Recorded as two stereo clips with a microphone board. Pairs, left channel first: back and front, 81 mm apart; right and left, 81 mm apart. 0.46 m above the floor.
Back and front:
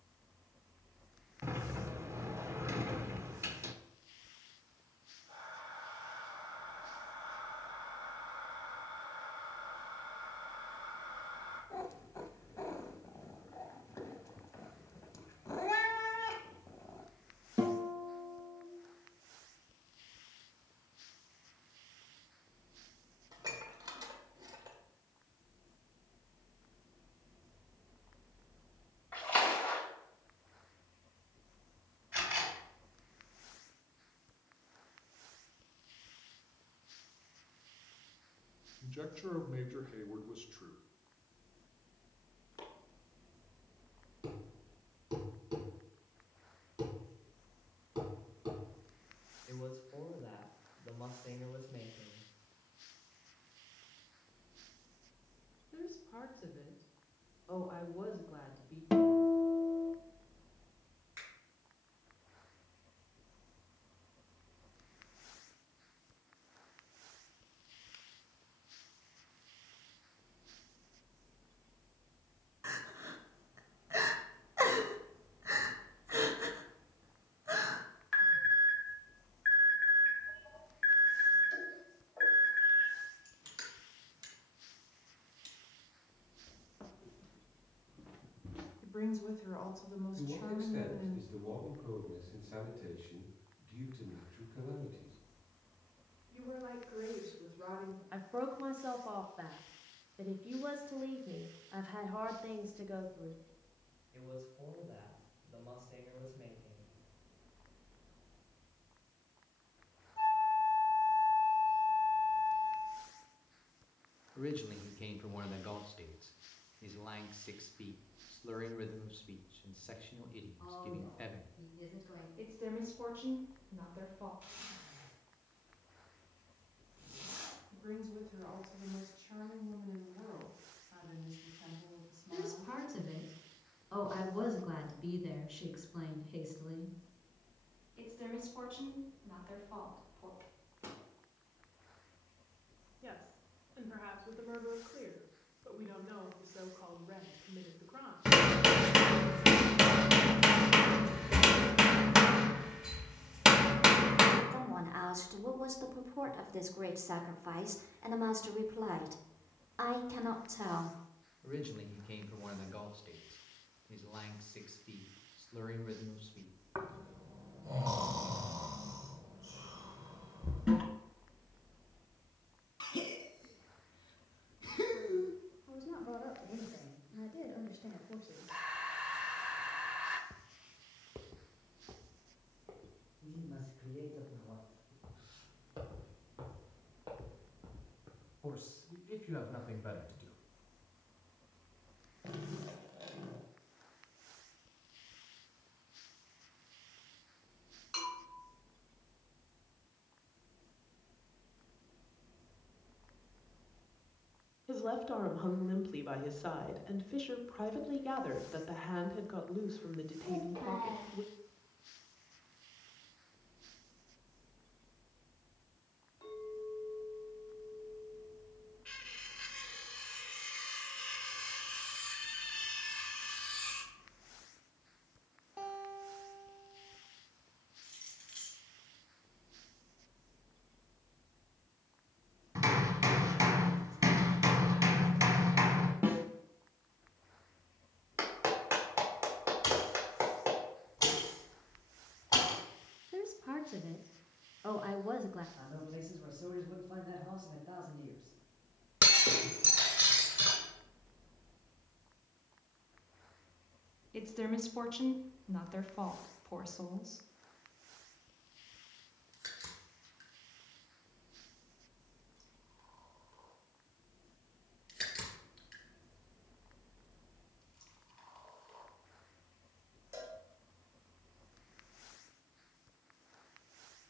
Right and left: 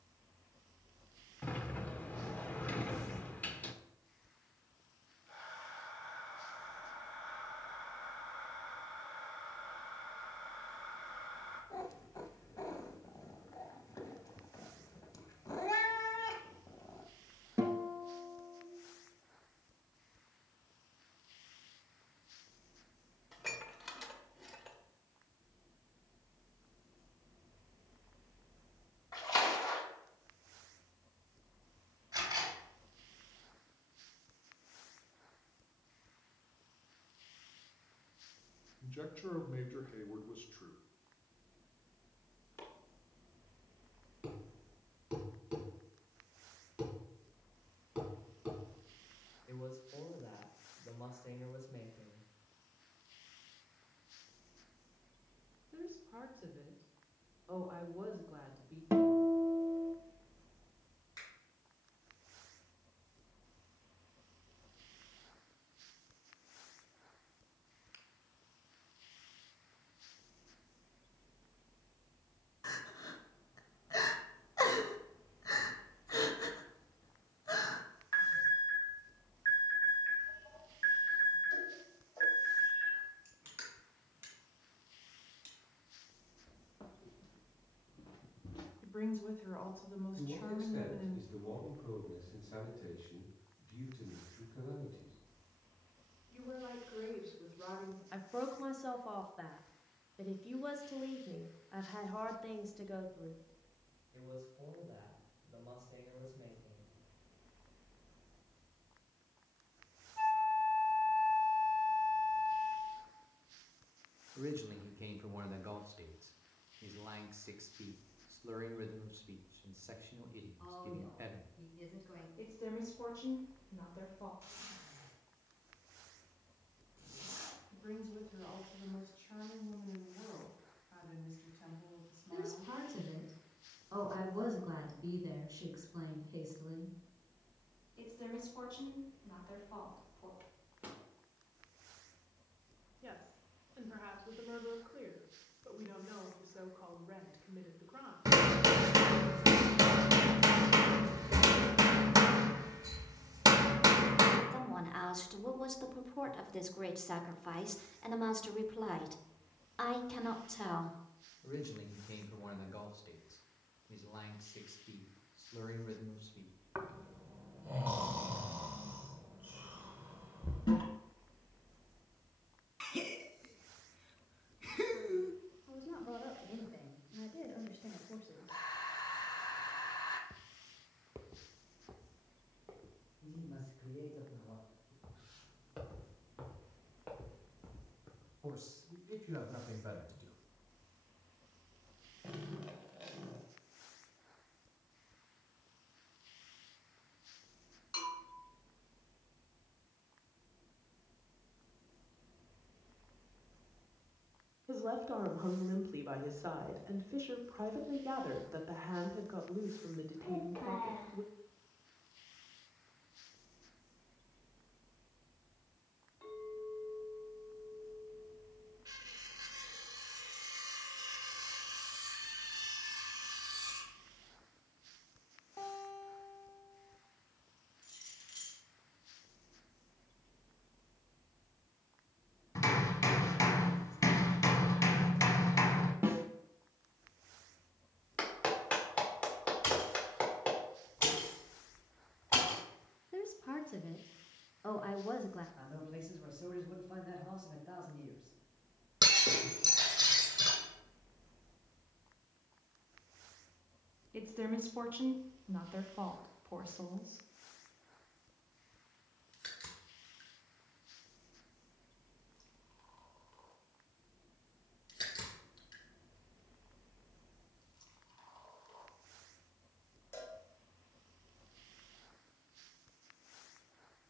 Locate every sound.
1.4 s a sliding door: 30° right, 0.6 m
5.3 s breathing: 5° right, 2.5 m
11.7 s a cat meowing: 130° right, 0.8 m
17.6 s a guitar: 40° left, 1.4 m
23.3 s dishes clattering: straight ahead, 1.0 m
29.1 s a splash: 115° right, 2 m
32.1 s a camera shutter: 55° left, 2.5 m
38.8 s a man speaking: 60° right, 0.9 m
42.6 s chopping: 145° right, 1.8 m
44.2 s a thud: 15° left, 2 m
49.5 s a man speaking: 120° right, 1.5 m
55.7 s a woman speaking: 130° left, 1.1 m
58.9 s a guitar: 95° left, 0.6 m
61.2 s a finger snap: 55° right, 3.5 m
67.9 s a finger snap: 135° left, 0.8 m
72.6 s crying: 50° right, 0.7 m
78.1 s an alarm: 95° right, 3 m
83.2 s crushing: 30° left, 2.5 m
86.5 s footsteps: 110° right, 2 m; by 88.7 s 70° right, 1.5 m
88.8 s a woman speaking: 150° right, 1.3 m
90.2 s a man speaking: 60° right, 4 m
96.3 s a woman speaking: 5° right, 4 m
98.1 s a woman speaking: straight ahead, 0.7 m
104.1 s a man speaking: 55° left, 3 m
110.2 s a flute: 165° right, 1.4 m
114.3 s a man speaking: 115° left, 0.9 m
120.6 s a woman speaking: 170° right, 1.8 m
122.4 s a woman speaking: 60° right, 1.3 m
124.4 s a zipper: 60° left, 1.7 m
127.7 s a woman speaking: 25° right, 2.5 m
132.3 s a woman speaking: 80° left, 2 m
138.0 s a woman speaking: 70° right, 4 m
140.4 s a microwave: 35° left, 1.3 m
143.0 s a woman speaking: 40° left, 1.4 m
148.2 s hammering: 80° left, 0.8 m
154.5 s a woman speaking: 10° right, 0.9 m
161.4 s a man speaking: 110° right, 1.3 m
166.8 s snoring: 30° left, 0.9 m
170.7 s a toilet flushing: 80° right, 1.4 m
172.8 s a gasp: 175° right, 0.8 m
175.7 s a woman speaking: 145° right, 1.5 m
178.5 s breathing: 75° right, 0.8 m
180.3 s footsteps: 90° left, 0.6 m; by 184.2 s 15° left, 2 m
183.2 s a man speaking: 100° right, 2.0 m
185.0 s footsteps: 5° left, 3.5 m; by 188.3 s 55° right, 1.7 m
188.4 s a man speaking: 120° left, 1.1 m
192.2 s dripping: 15° left, 1.2 m
197.9 s a bell: 90° right, 3 m
204.7 s a woman speaking: 100° left, 1.0 m
210.2 s a child speaking: 20° right, 2.5 m
216.2 s a clink: 140° right, 2 m
218.8 s cutlery clinking: 105° left, 0.9 m
225.6 s a guitar: 65° right, 0.9 m
227.8 s keys jangling: 105° right, 1.7 m
232.6 s hammering: 45° right, 0.8 m
236.0 s a snare drum: 50° left, 0.7 m
238.2 s a clap: 25° right, 1.3 m
239.6 s a pop: 145° right, 2.5 m
243.1 s a woman speaking: 50° right, 0.7 m
245.6 s a man speaking: 10° left, 2.5 m
249.0 s breaking glass: 65° left, 3 m
254.1 s a woman speaking: 105° left, 0.9 m
259.3 s a crack: 15° right, 1.6 m
264.9 s a crack: 95° right, 2.5 m
270.1 s a cowbell: 45° right, 1.4 m